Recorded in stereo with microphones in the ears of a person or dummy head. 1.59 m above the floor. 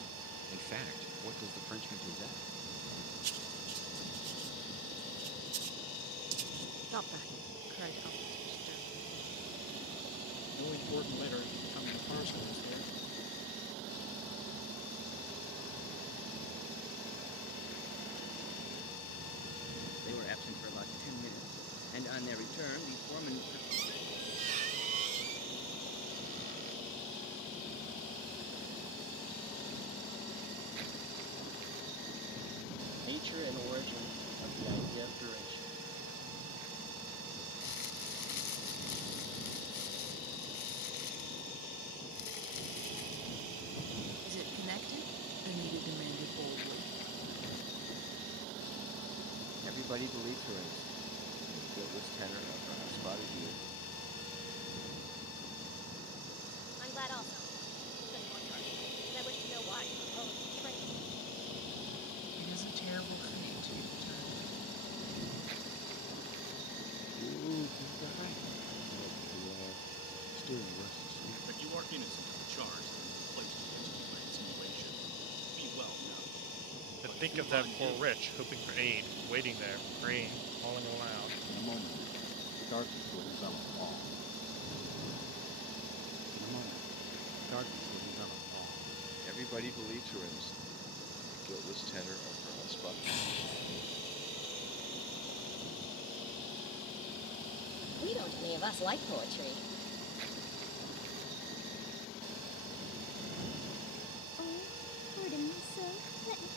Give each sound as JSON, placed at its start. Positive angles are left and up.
{"t": 0.5, "sound": "a man speaking", "side_deg": -40}
{"t": 3.2, "sound": "writing", "side_deg": -85}
{"t": 6.9, "sound": "a woman speaking", "side_deg": -75}
{"t": 10.6, "sound": "a man speaking", "side_deg": 75}
{"t": 20.0, "sound": "a man speaking", "side_deg": 60}
{"t": 23.7, "sound": "a squeak", "side_deg": -40}
{"t": 33.0, "sound": "a man speaking", "side_deg": -30}
{"t": 37.6, "sound": "crumpling", "side_deg": 55}
{"t": 44.2, "sound": "a woman speaking", "side_deg": -65}
{"t": 49.6, "sound": "a man speaking", "side_deg": -25}
{"t": 56.8, "sound": "a woman speaking", "side_deg": 5}
{"t": 62.4, "sound": "a woman speaking", "side_deg": 70}
{"t": 67.2, "sound": "a man speaking", "side_deg": 30}
{"t": 71.5, "sound": "a man speaking", "side_deg": -75}
{"t": 77.0, "sound": "a man speaking", "side_deg": -50}
{"t": 81.5, "sound": "a man speaking", "side_deg": 30}
{"t": 86.3, "sound": "a man speaking", "side_deg": -75}
{"t": 89.2, "sound": "a man speaking", "side_deg": 5}
{"t": 93.0, "sound": "an explosion", "side_deg": 40}
{"t": 98.0, "sound": "a woman speaking", "side_deg": 25}
{"t": 104.4, "sound": "a woman speaking", "side_deg": 45}